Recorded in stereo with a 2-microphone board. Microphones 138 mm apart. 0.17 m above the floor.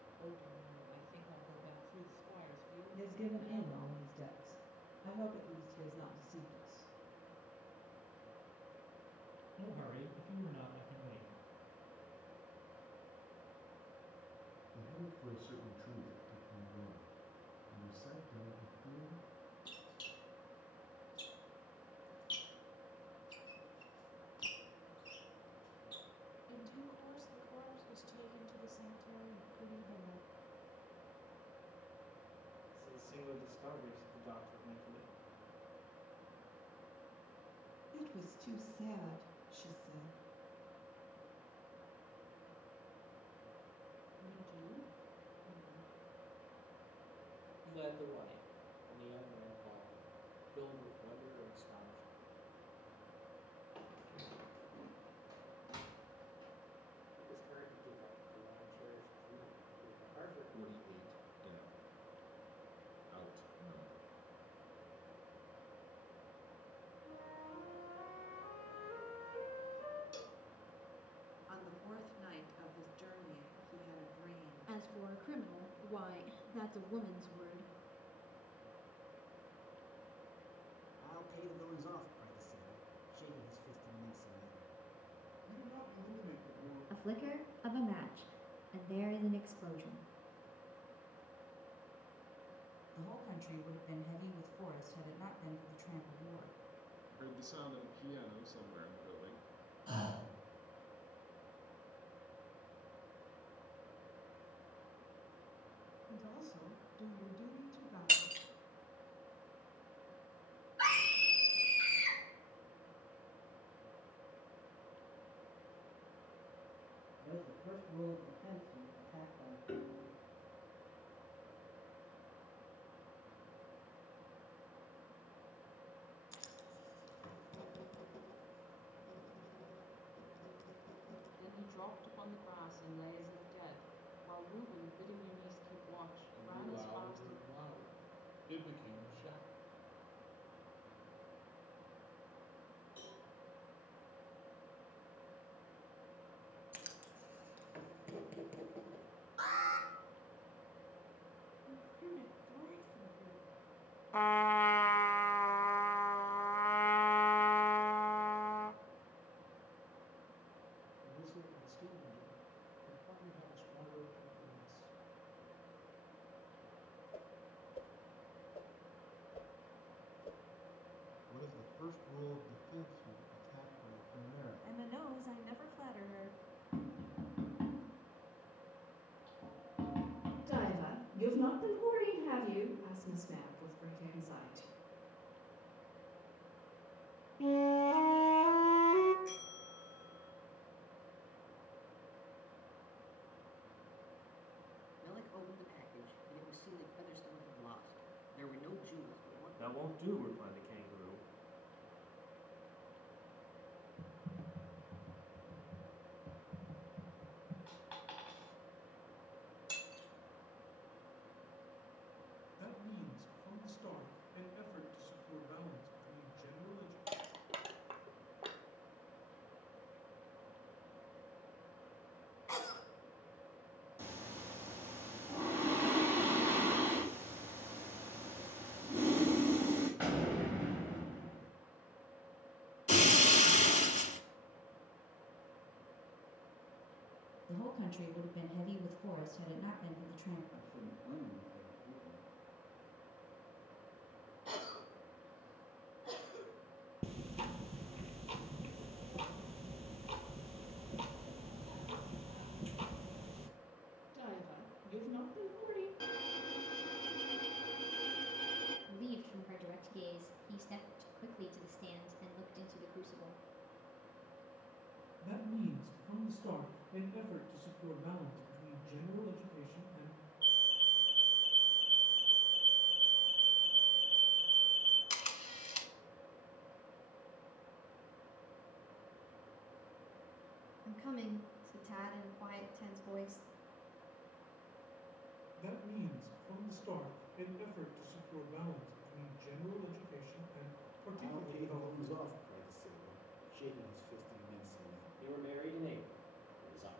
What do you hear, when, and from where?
0.2 s a woman speaking: 60° right (ahead or behind), 2.5 m
2.9 s a woman speaking: 5° right (ahead or behind), 4 m
9.6 s a man speaking: 70° right (ahead or behind), 3.5 m
14.7 s a man speaking: 10° left (ahead or behind), 1.7 m
19.6 s a squeak: 35° left (ahead or behind), 0.6 m
26.5 s a woman speaking: 30° left (ahead or behind), 1.8 m
32.7 s a man speaking: 20° right (ahead or behind), 5.5 m
37.9 s a woman speaking: 5° right (ahead or behind), 1.5 m
44.2 s a woman speaking: 45° right (ahead or behind), 4.5 m
47.6 s a man speaking: 50° right (ahead or behind), 2.5 m
53.8 s footsteps: 5° right (ahead or behind), 1.5 m; by 56.5 s 35° right (ahead or behind), 3 m
57.2 s a man speaking: 25° right (ahead or behind), 3.5 m
60.5 s a man speaking: 40° right (ahead or behind), 1.8 m
67.0 s a flute: 45° right (ahead or behind), 6.5 m
70.1 s a cowbell: 35° left (ahead or behind), 0.7 m
71.5 s a woman speaking: 5° right (ahead or behind), 2 m
74.7 s a woman speaking: 10° right (ahead or behind), 1.3 m
81.0 s a man speaking: 25° left (ahead or behind), 1.2 m
85.5 s a man speaking: 40° right (ahead or behind), 3 m
86.9 s a woman speaking: 15° right (ahead or behind), 1.8 m
93.0 s a woman speaking: 25° left (ahead or behind), 1.7 m
97.1 s a man speaking: 30° right (ahead or behind), 1.5 m
99.9 s breathing: 35° right (ahead or behind), 1.7 m
106.1 s a woman speaking: 25° left (ahead or behind), 1.7 m
108.1 s breaking glass: 85° right, 1.4 m
110.8 s a scream: 30° right (ahead or behind), 6 m
117.2 s a man speaking: 10° right (ahead or behind), 3.5 m
119.7 s a piano: 10° left (ahead or behind), 1.9 m
126.3 s writing: 25° left (ahead or behind), 1.4 m
131.4 s a woman speaking: 30° left (ahead or behind), 1.2 m
136.3 s a man speaking: 45° right (ahead or behind), 3.5 m
143.0 s a cowbell: 15° right (ahead or behind), 4 m
146.7 s writing: 15° right (ahead or behind), 1.2 m
149.4 s an alarm: 45° right (ahead or behind), 6.5 m
151.7 s a woman speaking: 10° right (ahead or behind), 1.6 m
154.1 s a trumpet: 15° left (ahead or behind), 0.6 m
161.0 s a man speaking: 50° right (ahead or behind), 4 m
167.1 s a whoosh: 40° left (ahead or behind), 0.8 m
171.3 s a man speaking: 30° left (ahead or behind), 1.3 m
174.6 s a woman speaking: 20° right (ahead or behind), 1.0 m
176.7 s tapping: 15° right (ahead or behind), 4.5 m
180.5 s a woman speaking: 20° right (ahead or behind), 3.5 m
187.4 s a flute: 50° left (ahead or behind), 0.8 m
189.2 s a bell: 5° right (ahead or behind), 3.5 m
195.0 s a man speaking: 15° left (ahead or behind), 1.0 m
199.6 s a man speaking: 20° right (ahead or behind), 1.2 m
204.0 s typing on a keyboard: 75° right (ahead or behind), 1.0 m
207.7 s a dropped coin: 10° right (ahead or behind), 3.5 m
209.7 s breaking glass: 35° right (ahead or behind), 2.5 m
212.5 s a man speaking: 30° left (ahead or behind), 1.9 m
217.1 s crushing: 45° right (ahead or behind), 1.0 m
222.5 s a cough: 20° left (ahead or behind), 1.4 m
224.0 s breathing: 15° right (ahead or behind), 1.3 m
230.0 s an explosion: 10° right (ahead or behind), 3 m
232.9 s breaking glass: 60° left (ahead or behind), 0.6 m
237.5 s a woman speaking: 35° left (ahead or behind), 1.7 m
240.5 s a man speaking: 25° right (ahead or behind), 1.7 m
244.4 s a cough: 45° right (ahead or behind), 5.5 m
247.0 s ticking: 50° right (ahead or behind), 0.9 m
254.1 s a woman speaking: 55° right (ahead or behind), 3 m
256.0 s a violin: 35° left (ahead or behind), 0.7 m
258.9 s a woman speaking: 15° right (ahead or behind), 1.6 m
265.2 s a man speaking: 45° right (ahead or behind), 4 m
270.4 s a fire alarm: 25° right (ahead or behind), 2.5 m
275.1 s a camera shutter: 55° left (ahead or behind), 0.6 m
280.9 s a woman speaking: 10° right (ahead or behind), 1.4 m
285.6 s a man speaking: 20° right (ahead or behind), 3.5 m
291.1 s a man speaking: 50° right (ahead or behind), 3.5 m
295.2 s a man speaking: 65° right (ahead or behind), 3.5 m